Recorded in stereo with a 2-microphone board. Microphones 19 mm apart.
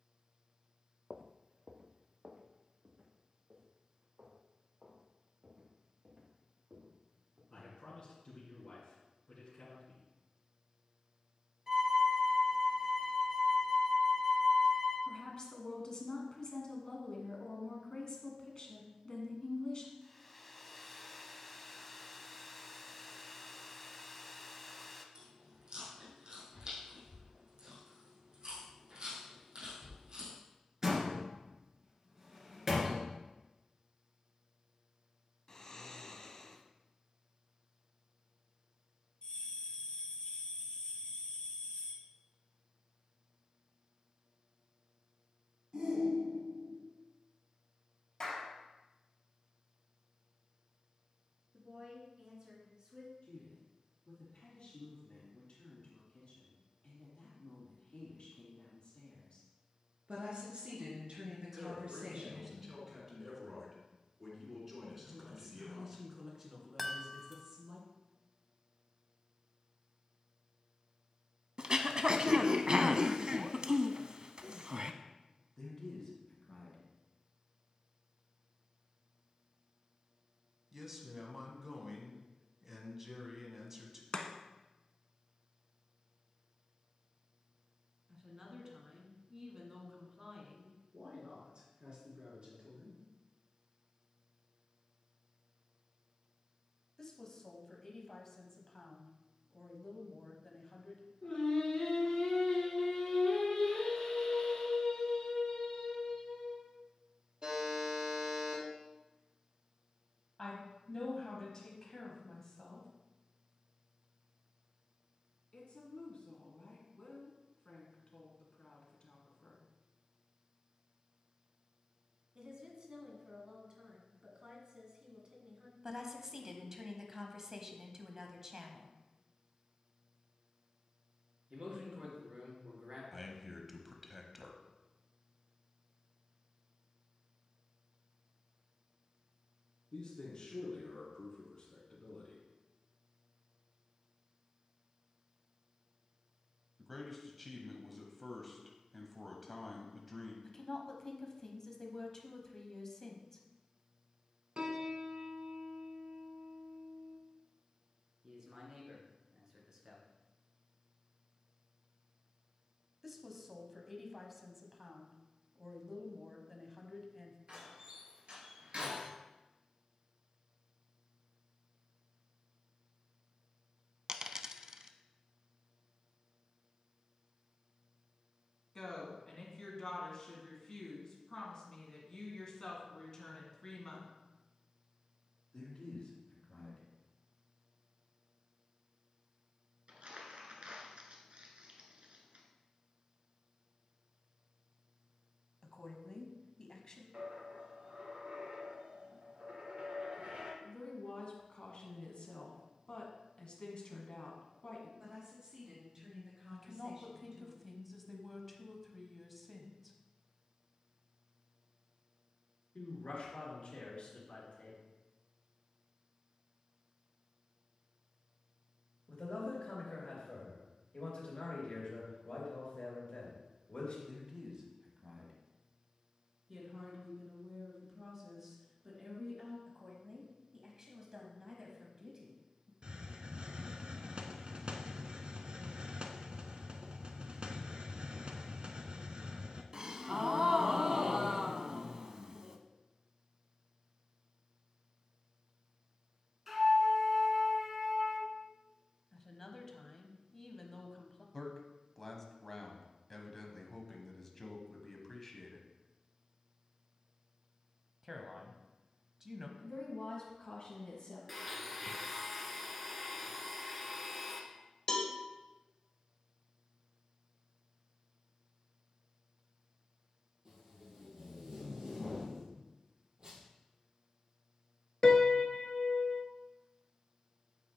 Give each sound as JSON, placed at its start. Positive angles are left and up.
{"t": 1.1, "sound": "footsteps", "side_deg": -45, "distance_m": 0.7}
{"t": 7.5, "sound": "a man speaking", "side_deg": 40, "distance_m": 2.5}
{"t": 11.7, "sound": "a violin", "side_deg": -25, "distance_m": 2.5}
{"t": 15.1, "sound": "a woman speaking", "side_deg": 40, "distance_m": 1.7}
{"t": 20.0, "sound": "a hair dryer", "side_deg": 5, "distance_m": 0.8}
{"t": 25.1, "sound": "chewing", "side_deg": -35, "distance_m": 3.5}
{"t": 30.8, "sound": "a door slam", "side_deg": -25, "distance_m": 2.5}
{"t": 35.5, "sound": "snoring", "side_deg": 30, "distance_m": 0.8}
{"t": 39.2, "sound": "a bell", "side_deg": 55, "distance_m": 2.5}
{"t": 45.7, "sound": "a shout", "side_deg": -45, "distance_m": 1.8}
{"t": 48.2, "sound": "a clap", "side_deg": 40, "distance_m": 4.0}
{"t": 51.5, "sound": "a woman speaking", "side_deg": -45, "distance_m": 3.0}
{"t": 53.2, "sound": "a woman speaking", "side_deg": 60, "distance_m": 3.0}
{"t": 60.1, "sound": "a woman speaking", "side_deg": -60, "distance_m": 2.5}
{"t": 61.5, "sound": "a man speaking", "side_deg": -15, "distance_m": 3.0}
{"t": 65.0, "sound": "a woman speaking", "side_deg": -25, "distance_m": 2.5}
{"t": 66.8, "sound": "a chime", "side_deg": 0, "distance_m": 0.6}
{"t": 71.6, "sound": "throat clearing", "side_deg": -40, "distance_m": 0.5}
{"t": 75.6, "sound": "a man speaking", "side_deg": 20, "distance_m": 2.5}
{"t": 80.7, "sound": "a man speaking", "side_deg": -15, "distance_m": 1.6}
{"t": 84.1, "sound": "chopping", "side_deg": 50, "distance_m": 0.9}
{"t": 88.1, "sound": "a woman speaking", "side_deg": -30, "distance_m": 1.7}
{"t": 90.9, "sound": "a man speaking", "side_deg": -55, "distance_m": 4.0}
{"t": 97.0, "sound": "a woman speaking", "side_deg": 25, "distance_m": 1.2}
{"t": 101.2, "sound": "singing", "side_deg": 45, "distance_m": 3.0}
{"t": 107.4, "sound": "a buzzer", "side_deg": -45, "distance_m": 3.5}
{"t": 110.4, "sound": "a woman speaking", "side_deg": 30, "distance_m": 1.4}
{"t": 115.5, "sound": "a woman speaking", "side_deg": 60, "distance_m": 2.5}
{"t": 122.3, "sound": "a woman speaking", "side_deg": -45, "distance_m": 1.9}
{"t": 125.8, "sound": "a woman speaking", "side_deg": -25, "distance_m": 1.0}
{"t": 131.5, "sound": "a man speaking", "side_deg": -55, "distance_m": 3.5}
{"t": 133.1, "sound": "a man speaking", "side_deg": -5, "distance_m": 1.0}
{"t": 139.9, "sound": "a man speaking", "side_deg": 35, "distance_m": 2.0}
{"t": 146.8, "sound": "a man speaking", "side_deg": -5, "distance_m": 0.9}
{"t": 150.4, "sound": "a woman speaking", "side_deg": 25, "distance_m": 1.2}
{"t": 154.6, "sound": "a piano", "side_deg": -60, "distance_m": 1.1}
{"t": 158.2, "sound": "a man speaking", "side_deg": -30, "distance_m": 2.5}
{"t": 163.0, "sound": "a woman speaking", "side_deg": -5, "distance_m": 1.2}
{"t": 167.5, "sound": "a door slam", "side_deg": -60, "distance_m": 3.5}
{"t": 174.1, "sound": "a dropped coin", "side_deg": -30, "distance_m": 0.5}
{"t": 178.8, "sound": "a woman speaking", "side_deg": 35, "distance_m": 2.5}
{"t": 185.5, "sound": "a man speaking", "side_deg": 50, "distance_m": 3.0}
{"t": 189.9, "sound": "crumpling", "side_deg": -65, "distance_m": 1.3}
{"t": 195.6, "sound": "a woman speaking", "side_deg": 35, "distance_m": 1.2}
{"t": 197.1, "sound": "a dropped coin", "side_deg": -80, "distance_m": 3.5}
{"t": 200.6, "sound": "a woman speaking", "side_deg": 50, "distance_m": 1.8}
{"t": 205.0, "sound": "a woman speaking", "side_deg": -30, "distance_m": 3.5}
{"t": 206.5, "sound": "a woman speaking", "side_deg": 0, "distance_m": 1.2}
{"t": 212.8, "sound": "a man speaking", "side_deg": 65, "distance_m": 3.0}
{"t": 219.1, "sound": "a man speaking", "side_deg": 60, "distance_m": 3.5}
{"t": 224.1, "sound": "a man speaking", "side_deg": -30, "distance_m": 1.8}
{"t": 226.5, "sound": "a woman speaking", "side_deg": -15, "distance_m": 3.5}
{"t": 229.7, "sound": "a woman speaking", "side_deg": -30, "distance_m": 1.1}
{"t": 232.8, "sound": "a hiss", "side_deg": -55, "distance_m": 0.7}
{"t": 239.7, "sound": "a gasp", "side_deg": -35, "distance_m": 0.6}
{"t": 246.5, "sound": "a flute", "side_deg": -20, "distance_m": 1.4}
{"t": 249.1, "sound": "a woman speaking", "side_deg": 20, "distance_m": 1.0}
{"t": 251.3, "sound": "a man speaking", "side_deg": 15, "distance_m": 1.3}
{"t": 258.0, "sound": "a man speaking", "side_deg": -20, "distance_m": 1.0}
{"t": 259.6, "sound": "a woman speaking", "side_deg": 40, "distance_m": 2.0}
{"t": 261.3, "sound": "a blender", "side_deg": 0, "distance_m": 1.3}
{"t": 264.9, "sound": "a cowbell", "side_deg": 30, "distance_m": 1.0}
{"t": 270.4, "sound": "tape being pulled", "side_deg": -40, "distance_m": 4.0}
{"t": 275.0, "sound": "a piano", "side_deg": 30, "distance_m": 0.6}